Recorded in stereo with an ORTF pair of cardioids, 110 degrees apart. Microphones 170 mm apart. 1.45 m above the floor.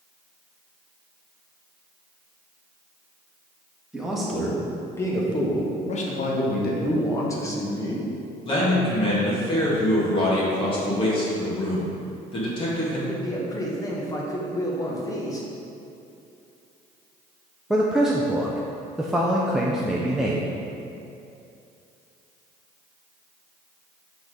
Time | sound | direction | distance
3.9 | a man speaking | 5° right | 1.8 m
6.8 | a man speaking | 20° left | 1.0 m
8.4 | a man speaking | 30° left | 2 m
13.1 | a man speaking | 20° left | 1.4 m
17.7 | a man speaking | straight ahead | 0.6 m